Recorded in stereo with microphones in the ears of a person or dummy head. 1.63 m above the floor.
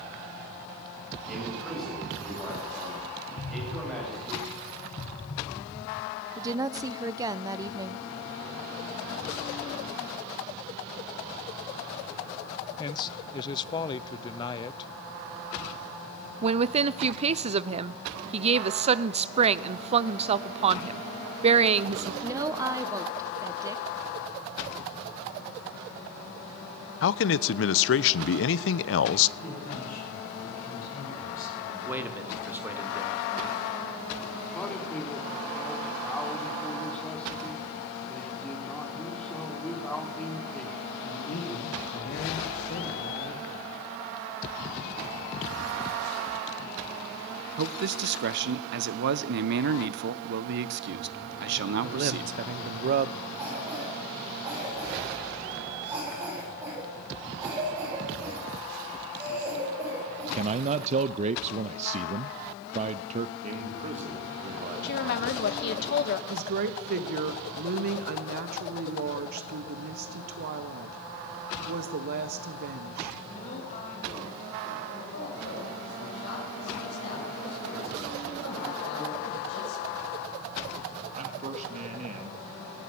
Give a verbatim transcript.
He did not see her again that evening. Hence, it is folly to deny it. When within a few paces of him, he gave a sudden spring and flung himself upon him, burying his... No, I won't, said Dick. How can its administration be anything else? Wait a minute, persuaded Dick. Hope this discretion, as it was in a manner needful, will be excused. I shall now proceed. Lips having been rubbed. Can I not tell grapes when I see them? Cried Turk. She remembered what he had told her. His great figure, looming unnaturally large through the misty twilight, was the last to vanish.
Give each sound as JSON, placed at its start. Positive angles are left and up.
{"t": 1.3, "sound": "a man speaking", "side_deg": 0, "distance_m": 9.0}
{"t": 3.4, "sound": "an explosion", "side_deg": 35, "distance_m": 1.2}
{"t": 6.4, "sound": "a woman speaking", "side_deg": -20, "distance_m": 0.7}
{"t": 12.8, "sound": "a man speaking", "side_deg": 25, "distance_m": 0.6}
{"t": 16.4, "sound": "a woman speaking", "side_deg": -30, "distance_m": 0.6}
{"t": 22.2, "sound": "a woman speaking", "side_deg": -15, "distance_m": 0.9}
{"t": 27.0, "sound": "a man speaking", "side_deg": 75, "distance_m": 0.8}
{"t": 29.4, "sound": "a woman speaking", "side_deg": 50, "distance_m": 8.5}
{"t": 31.9, "sound": "a man speaking", "side_deg": -10, "distance_m": 1.6}
{"t": 34.5, "sound": "a man speaking", "side_deg": 10, "distance_m": 4.0}
{"t": 41.0, "sound": "a man speaking", "side_deg": 60, "distance_m": 2.5}
{"t": 47.6, "sound": "a man speaking", "side_deg": -55, "distance_m": 0.6}
{"t": 51.8, "sound": "a man speaking", "side_deg": -45, "distance_m": 0.5}
{"t": 53.4, "sound": "a cough", "side_deg": -15, "distance_m": 8.5}
{"t": 60.4, "sound": "a man speaking", "side_deg": -40, "distance_m": 0.5}
{"t": 63.4, "sound": "a man speaking", "side_deg": -35, "distance_m": 3.0}
{"t": 64.8, "sound": "a woman speaking", "side_deg": 60, "distance_m": 1.8}
{"t": 66.3, "sound": "a woman speaking", "side_deg": -50, "distance_m": 1.5}
{"t": 73.3, "sound": "a woman speaking", "side_deg": 40, "distance_m": 5.0}
{"t": 74.9, "sound": "a man speaking", "side_deg": 80, "distance_m": 7.0}
{"t": 81.1, "sound": "a man speaking", "side_deg": -40, "distance_m": 2.0}